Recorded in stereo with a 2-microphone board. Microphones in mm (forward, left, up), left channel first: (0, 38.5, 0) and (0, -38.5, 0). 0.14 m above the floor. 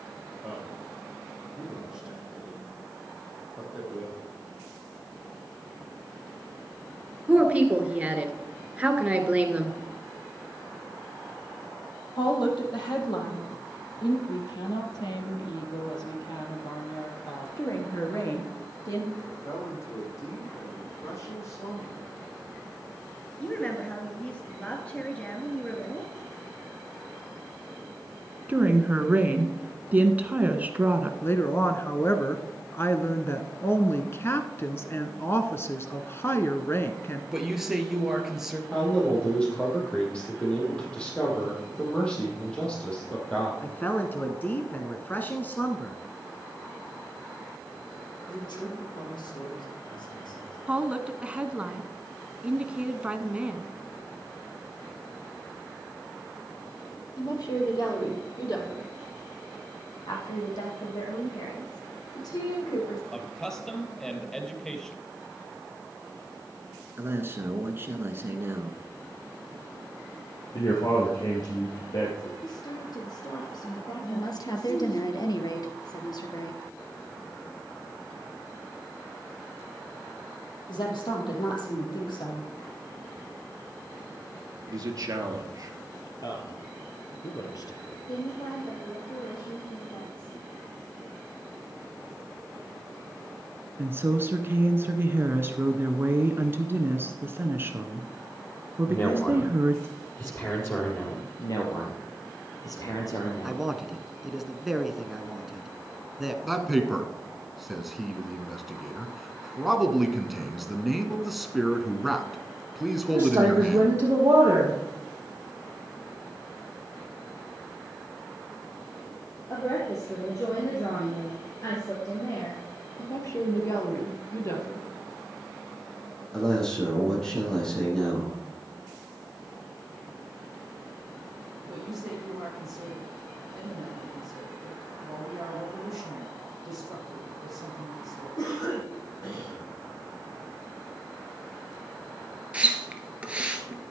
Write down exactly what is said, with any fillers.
あ見てましたけど、全く。Poor people, he added. How can I blame them? Paul looked at the headline. We cannot tame an eagle as we can a barnyard cow. During her reign, Din fell into a deep and refreshing slumber. You remember how you used to love cherry jam when you were little? During her reign, the entire strata. Later on, however, I learned that only captains and officers of higher rank can... But you say you are concerned... How little those clever Greeks had been able to discover the mercy and justice of God. I fell into a deep and refreshing slumber. Paul looked at the headline, indicated by the man. Monsieur de Gallery, Udar. After the death of their own parents, the two young Coopers of custom and education. Alas, sir, what shall I say now? Then your father came to you and begged for this. He started to the store for some breakfast. You must have their dinner at any rate, said Mister Gray. Zabstomp did not seem to think so. It is a challenge. Ah, you understand. Dignified by the declaration from Christ. And so Sir Kay and Sir Gaheris rode their way unto Dinas the Seneschal, for because no they heard... His parents are unknown. No one. His parents are unknown. I wanted it. It is the very thing I wanted. There. That paper, says he to the investigator, probably contains the name of the spirit who rapped. Please hold it in your hand. Went to the water. A breakfast room adjoined the drawing room. I slipped in there. Monsieur in the gallery, you duffer. Alas, sir, what shall I say now? But you say you are conservative, eminently conservative, while we are revolutionary, destructive, or something of the sort.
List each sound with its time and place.
0.4 s a man speaking: 10° right (ahead or behind), 5.5 m
7.3 s a woman speaking: 20° right (ahead or behind), 1.9 m
12.2 s a woman speaking: 75° left (ahead or behind), 5 m
14.3 s a woman speaking: 70° left (ahead or behind), 3 m
17.6 s a woman speaking: 45° left (ahead or behind), 3.5 m
19.2 s a man speaking: 45° left (ahead or behind), 6.5 m
23.4 s a woman speaking: 15° left (ahead or behind), 2.5 m
28.5 s a woman speaking: 20° right (ahead or behind), 1.4 m
31.2 s a woman speaking: 35° left (ahead or behind), 1.2 m
37.3 s a man speaking: 5° right (ahead or behind), 2.5 m
38.7 s a man speaking: 15° left (ahead or behind), 4.5 m
43.6 s a man speaking: 25° left (ahead or behind), 1.2 m
48.3 s a man speaking: 75° left (ahead or behind), 6.5 m
50.7 s a woman speaking: 15° right (ahead or behind), 1.0 m
57.2 s a woman speaking: 60° left (ahead or behind), 5 m
60.1 s a woman speaking: 60° left (ahead or behind), 6.5 m
63.1 s a man speaking: 5° left (ahead or behind), 3 m
67.0 s a man speaking: 30° right (ahead or behind), 1.4 m
70.5 s a man speaking: 60° left (ahead or behind), 3.5 m
72.4 s a woman speaking: 65° left (ahead or behind), 2.5 m
74.0 s a woman speaking: 60° left (ahead or behind), 2.5 m
80.7 s a woman speaking: 75° left (ahead or behind), 4.5 m
84.7 s a man speaking: 50° right (ahead or behind), 3 m
86.2 s a man speaking: 55° left (ahead or behind), 3.5 m
88.1 s a woman speaking: 75° left (ahead or behind), 6 m
93.8 s a woman speaking: 30° right (ahead or behind), 1.4 m
98.9 s a man speaking: 30° left (ahead or behind), 4.5 m
101.4 s a man speaking: 50° left (ahead or behind), 3 m
103.4 s a man speaking: 5° right (ahead or behind), 1.2 m
106.5 s a man speaking: centre (ahead or behind), 1.3 m
113.1 s a woman speaking: 30° right (ahead or behind), 4.5 m
119.5 s a woman speaking: 45° left (ahead or behind), 3 m
123.0 s a woman speaking: 40° left (ahead or behind), 3.5 m
126.3 s a man speaking: 10° left (ahead or behind), 6 m
131.7 s a man speaking: centre (ahead or behind), 7.5 m
138.4 s a cough: 65° left (ahead or behind), 8.5 m
142.5 s a splash: 15° right (ahead or behind), 1.6 m